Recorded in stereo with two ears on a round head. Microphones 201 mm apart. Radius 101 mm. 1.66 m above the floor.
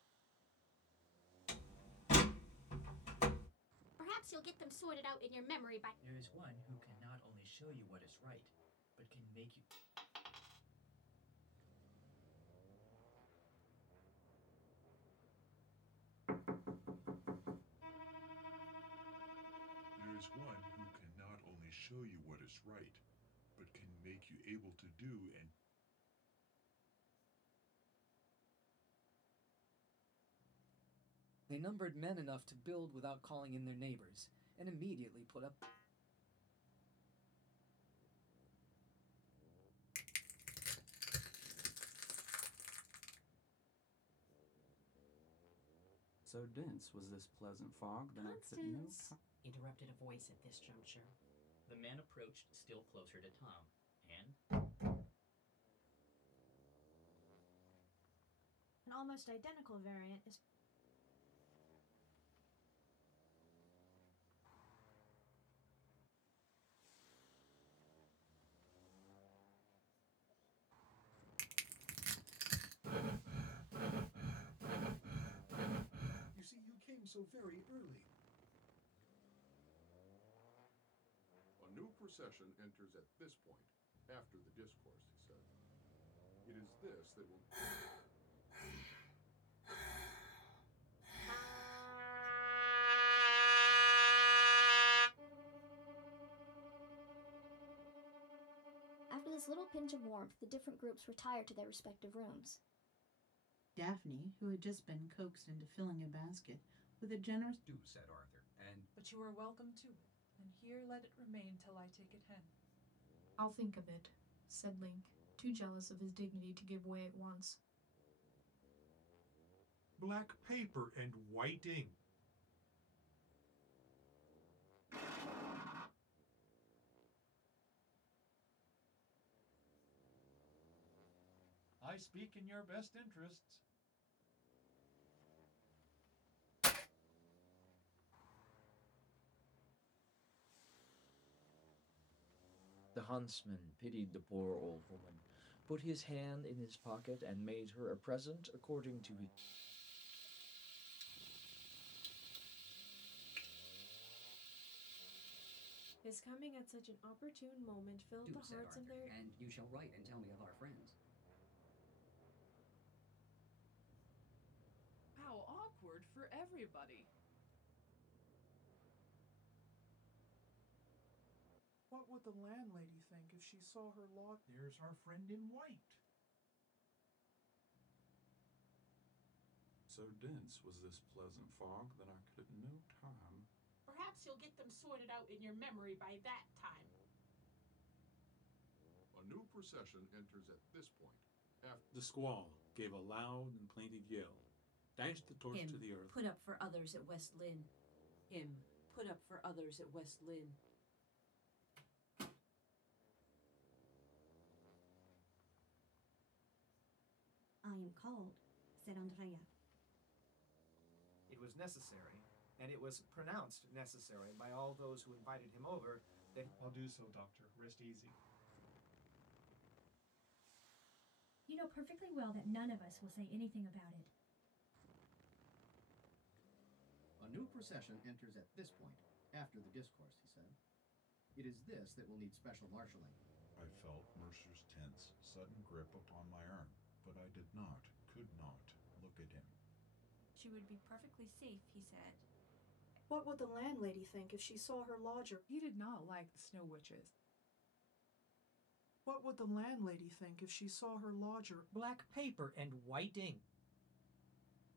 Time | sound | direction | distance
1.5 | a door slam | 30° left (ahead or behind) | 1.2 m
4.0 | a woman speaking | 50° left (ahead or behind) | 0.6 m
6.0 | a man speaking | 35° right (ahead or behind) | 1.1 m
9.7 | a dropped coin | centre (ahead or behind) | 0.9 m
16.3 | knocking | 45° right (ahead or behind) | 1.5 m
17.8 | a violin | 50° left (ahead or behind) | 0.7 m
20.0 | a man speaking | 40° right (ahead or behind) | 0.8 m
31.5 | a man speaking | 20° right (ahead or behind) | 0.5 m
35.6 | a snare drum | 10° left (ahead or behind) | 0.7 m
40.0 | crushing | 40° left (ahead or behind) | 0.8 m
46.3 | a man speaking | 15° left (ahead or behind) | 0.5 m
48.1 | a woman speaking | 35° left (ahead or behind) | 0.9 m
51.7 | a man speaking | 45° left (ahead or behind) | 1.1 m
54.5 | knocking | 45° right (ahead or behind) | 1.3 m
58.9 | a woman speaking | 70° left (ahead or behind) | 0.6 m
71.4 | crushing | 55° right (ahead or behind) | 0.6 m
72.8 | breathing | 40° right (ahead or behind) | 0.6 m
76.3 | a man speaking | 30° right (ahead or behind) | 1.2 m
81.6 | a man speaking | 10° right (ahead or behind) | 0.8 m
87.5 | a gasp | 25° left (ahead or behind) | 1.4 m
91.3 | a trumpet | 25° right (ahead or behind) | 1.1 m
95.2 | a violin | 20° right (ahead or behind) | 0.9 m
99.1 | a woman speaking | 20° left (ahead or behind) | 0.7 m
103.8 | a woman speaking | 50° right (ahead or behind) | 1.3 m
107.7 | a man speaking | 40° left (ahead or behind) | 0.9 m
109.0 | a woman speaking | 15° left (ahead or behind) | 0.9 m
113.4 | a woman speaking | 75° right (ahead or behind) | 1.0 m
120.0 | a man speaking | 65° right (ahead or behind) | 1.0 m
124.9 | an explosion | 10° right (ahead or behind) | 1.8 m
131.8 | a man speaking | centre (ahead or behind) | 1.1 m
136.6 | breaking glass | 5° left (ahead or behind) | 0.7 m
142.9 | a man speaking | centre (ahead or behind) | 0.5 m
149.4 | frying | 35° right (ahead or behind) | 1.1 m
156.0 | a woman speaking | 30° left (ahead or behind) | 0.8 m
158.2 | a man speaking | 40° right (ahead or behind) | 0.8 m
165.2 | a woman speaking | 35° left (ahead or behind) | 0.6 m
171.9 | a woman speaking | 10° right (ahead or behind) | 0.9 m
174.5 | a man speaking | 50° right (ahead or behind) | 1.4 m
179.9 | a man speaking | 50° right (ahead or behind) | 1.0 m
183.9 | a woman speaking | 45° right (ahead or behind) | 1.3 m
189.1 | a man speaking | 85° right | 0.9 m
191.9 | a man speaking | 20° left (ahead or behind) | 0.6 m
195.5 | a woman speaking | 70° right (ahead or behind) | 1.0 m
198.3 | a woman speaking | 20° left (ahead or behind) | 0.9 m
201.8 | a microwave | 40° right (ahead or behind) | 1.5 m
207.6 | a woman speaking | 45° right (ahead or behind) | 1.4 m
211.3 | a man speaking | 85° right | 0.9 m
216.6 | a man speaking | 55° right (ahead or behind) | 1.2 m
221.5 | a woman speaking | 45° right (ahead or behind) | 1.5 m
227.2 | a man speaking | 45° right (ahead or behind) | 1.5 m
233.6 | a man speaking | 35° left (ahead or behind) | 1.1 m
240.4 | a woman speaking | 65° right (ahead or behind) | 0.8 m
243.1 | a woman speaking | 30° left (ahead or behind) | 0.9 m
245.5 | a woman speaking | 30° left (ahead or behind) | 0.5 m
249.1 | a woman speaking | 65° left (ahead or behind) | 0.6 m
251.7 | a man speaking | 20° right (ahead or behind) | 0.6 m